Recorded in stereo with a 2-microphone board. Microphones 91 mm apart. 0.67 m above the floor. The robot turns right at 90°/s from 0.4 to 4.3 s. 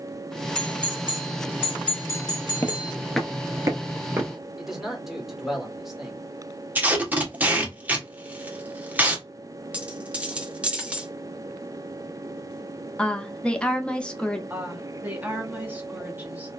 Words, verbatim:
It does not do to dwell on this thing. Ah, they are my scourge. Ah, they are my scourges.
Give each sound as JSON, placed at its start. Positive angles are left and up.
{"t": 0.6, "sound": "a doorbell", "side_deg": -60, "distance_m": 2.0}
{"t": 2.6, "sound": "footsteps", "side_deg": 30, "distance_m": 0.7}
{"t": 4.6, "sound": "a man speaking", "side_deg": -5, "distance_m": 1.6}
{"t": 6.8, "sound": "tape being pulled", "side_deg": -20, "distance_m": 0.9}
{"t": 9.7, "sound": "a dropped coin", "side_deg": -15, "distance_m": 1.0}
{"t": 13.0, "sound": "a woman speaking", "side_deg": 10, "distance_m": 0.6}
{"t": 14.5, "sound": "a woman speaking", "side_deg": -20, "distance_m": 1.1}